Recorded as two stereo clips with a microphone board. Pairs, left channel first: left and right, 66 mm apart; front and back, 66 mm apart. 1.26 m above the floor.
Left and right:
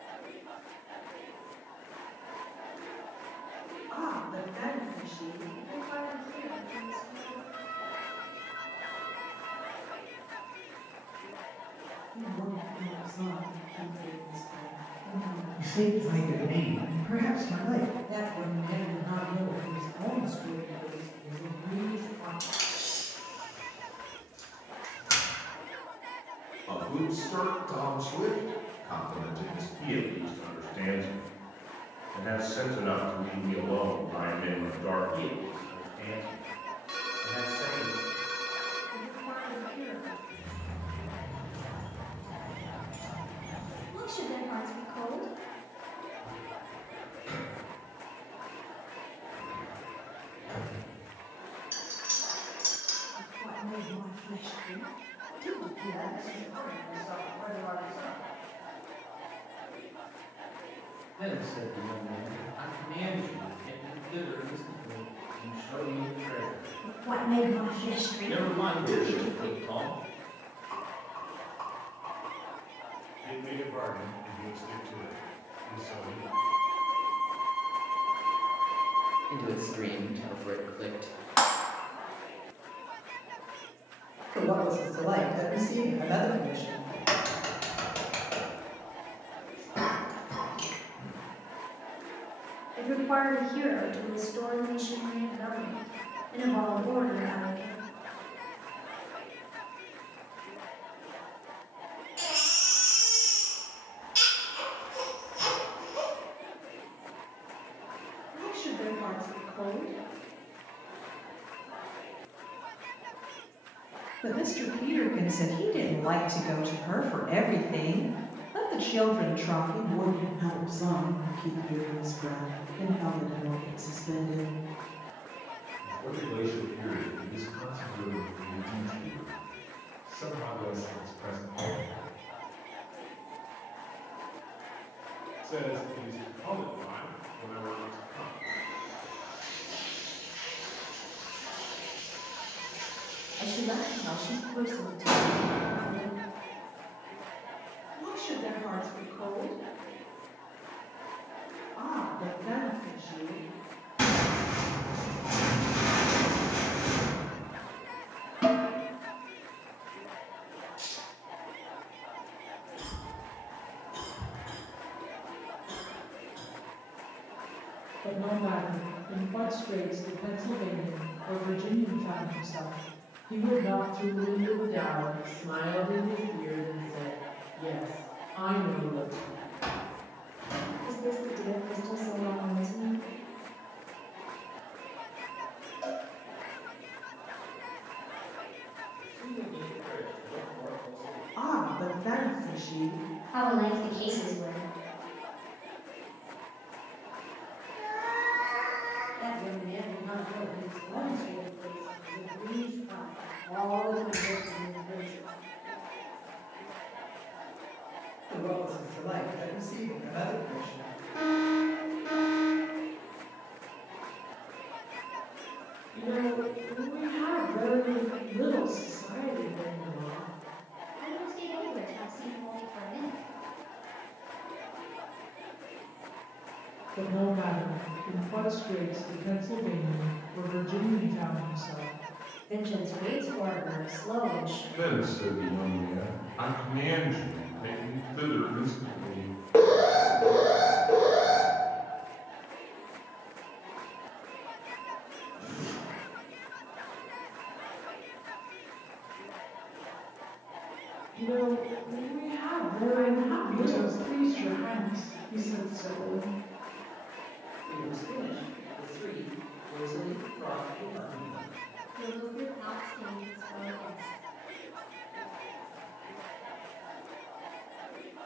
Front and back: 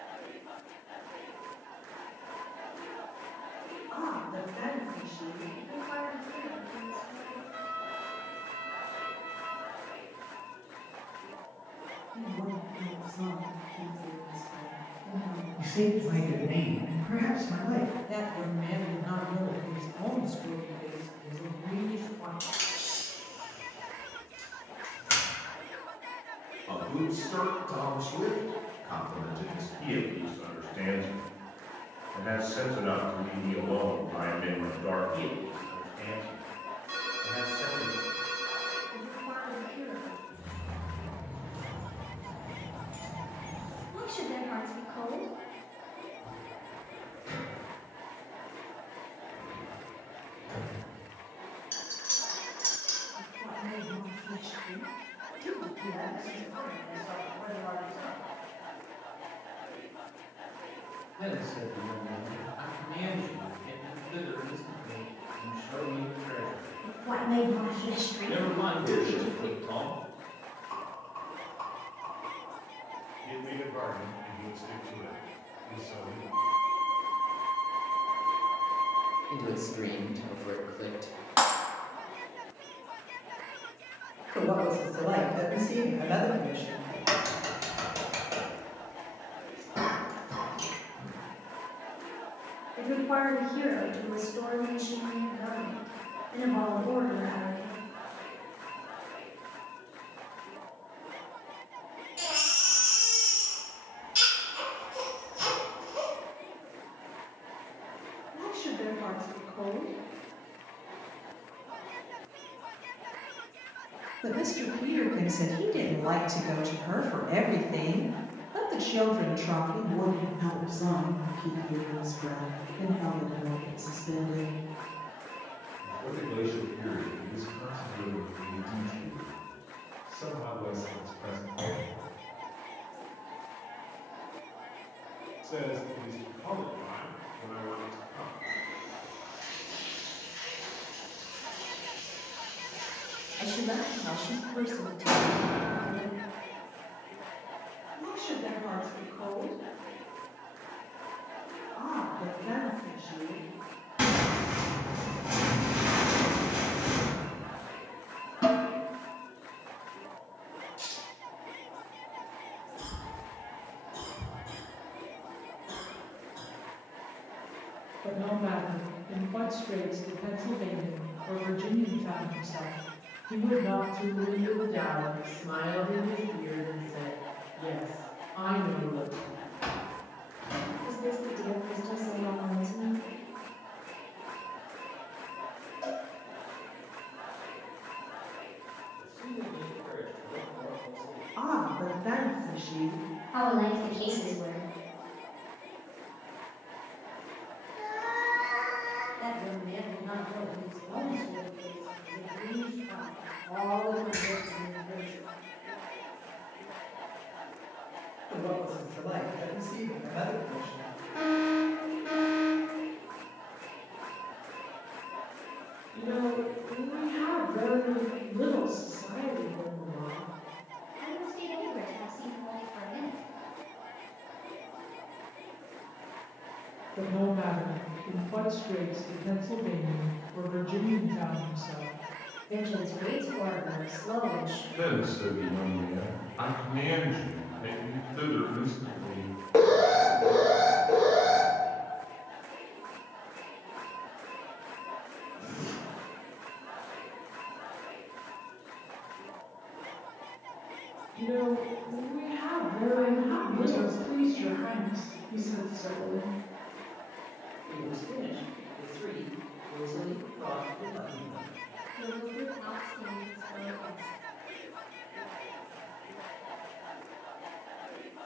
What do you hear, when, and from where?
3.9 s a woman speaking: 5° right, 0.9 m
5.6 s a woman speaking: 70° right, 0.7 m
7.5 s a trumpet: 130° left, 0.6 m
12.1 s a woman speaking: 65° left, 1.2 m
15.6 s a man speaking: 30° left, 1.4 m
18.1 s a woman speaking: 80° right, 0.6 m
22.4 s tape being pulled: 55° left, 0.9 m
26.7 s a man speaking: 45° left, 1.7 m
29.8 s a man speaking: 60° left, 1.4 m
35.1 s a man speaking: 45° left, 1.8 m
36.9 s a ringtone: 165° right, 0.5 m
38.9 s a woman speaking: 145° left, 0.6 m
40.3 s keys jangling: 140° left, 0.5 m
43.9 s a woman speaking: 70° left, 0.7 m
46.2 s a cupboard door: 20° left, 1.8 m
51.7 s cutlery clinking: 45° right, 0.5 m
53.1 s a woman speaking: 150° left, 0.9 m
55.9 s a man speaking: 60° left, 1.3 m
61.2 s a man speaking: 25° left, 1.5 m
66.8 s a woman speaking: 20° left, 1.2 m
68.3 s a man speaking: 30° left, 1.8 m
70.7 s a rattle: 45° left, 1.7 m
73.2 s a man speaking: straight ahead, 1.8 m
76.3 s a violin: 175° left, 0.7 m
79.3 s a man speaking: 25° right, 0.6 m
81.4 s breaking glass: 155° left, 1.3 m
84.3 s a woman speaking: 120° right, 0.8 m
86.9 s a crack: 160° left, 0.7 m
89.8 s a cough: 140° left, 1.3 m
92.8 s a woman speaking: straight ahead, 0.9 m
102.2 s a baby crying: 130° left, 1.3 m
108.3 s a woman speaking: 30° left, 1.8 m
114.2 s a woman speaking: 155° left, 0.6 m
119.7 s a woman speaking: 10° right, 0.7 m
125.8 s a man speaking: 40° left, 1.9 m
131.6 s a clunk: 115° left, 0.8 m
135.4 s a man speaking: 30° left, 1.1 m
138.4 s a running tap: 25° left, 1.9 m
143.4 s a woman speaking: 90° right, 0.7 m
145.1 s an explosion: 45° left, 1.1 m
148.0 s a woman speaking: 45° left, 1.6 m
151.8 s a woman speaking: 60° left, 1.5 m
154.0 s tearing paper: 135° left, 1.2 m
158.4 s a snare drum: 5° right, 1.7 m
160.8 s a crack: 45° left, 1.4 m
162.8 s a cough: 10° left, 1.7 m
168.0 s a woman speaking: 85° left, 1.1 m
173.9 s a woman speaking: 20° left, 1.4 m
179.1 s a drawer: 60° left, 0.9 m
180.8 s a woman speaking: 75° left, 1.1 m
185.8 s a cowbell: straight ahead, 1.5 m
189.0 s a man speaking: 15° left, 1.5 m
191.4 s a woman speaking: 115° left, 0.6 m
193.3 s a woman speaking: 45° left, 1.3 m
197.8 s a cat meowing: 105° right, 0.6 m
199.2 s a woman speaking: 45° left, 1.4 m
204.1 s a splash: 50° left, 1.8 m
208.3 s a woman speaking: 45° left, 1.3 m
211.2 s an alarm: 60° left, 1.1 m
215.9 s a woman speaking: 55° left, 1.0 m
221.0 s a woman speaking: 30° left, 1.5 m
227.0 s a woman speaking: 70° left, 1.3 m
232.5 s a woman speaking: 15° left, 1.5 m
234.8 s a man speaking: 60° left, 1.3 m
239.5 s an alarm: 35° left, 1.0 m
245.4 s a zipper: 20° right, 1.1 m
251.1 s a woman speaking: 105° left, 1.1 m
252.9 s a woman speaking: 5° right, 1.8 m
257.7 s a woman speaking: 130° left, 1.0 m
262.0 s a woman speaking: 5° right, 1.7 m